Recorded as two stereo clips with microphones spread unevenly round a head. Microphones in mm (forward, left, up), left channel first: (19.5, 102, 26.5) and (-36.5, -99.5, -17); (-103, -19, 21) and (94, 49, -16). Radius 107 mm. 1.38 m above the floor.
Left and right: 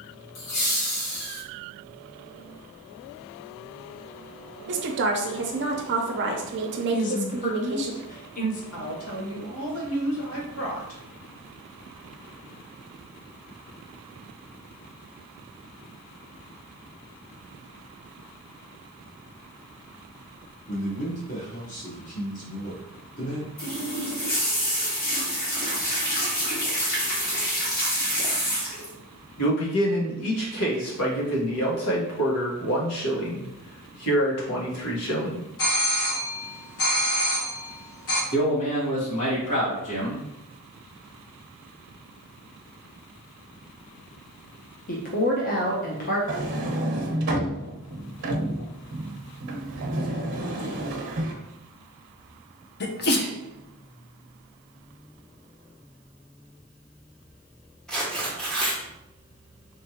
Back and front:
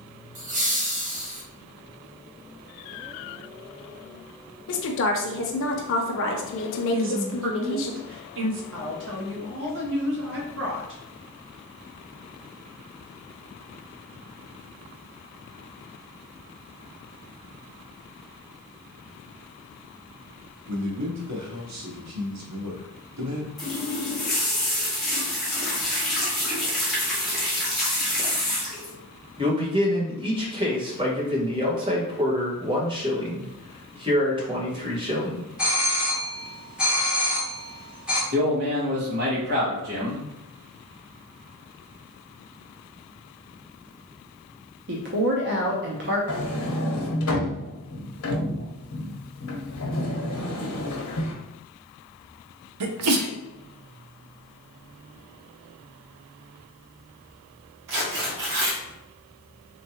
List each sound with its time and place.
0.3 s laughter: 75° left, 1.1 m
4.7 s a woman speaking: 125° right, 0.6 m
6.9 s a woman speaking: 15° left, 0.8 m
8.7 s a woman speaking: 55° left, 1.3 m
20.7 s a man speaking: 20° left, 1.1 m
23.6 s a running tap: 115° left, 1.3 m
29.4 s a man speaking: 85° left, 1.4 m
35.6 s a doorbell: 100° left, 1.1 m
38.3 s a man speaking: 60° left, 1.8 m
44.9 s a woman speaking: 20° left, 0.7 m
46.3 s a sliding door: 145° right, 0.9 m
52.8 s a sneeze: 30° left, 0.7 m
57.9 s tearing paper: straight ahead, 0.9 m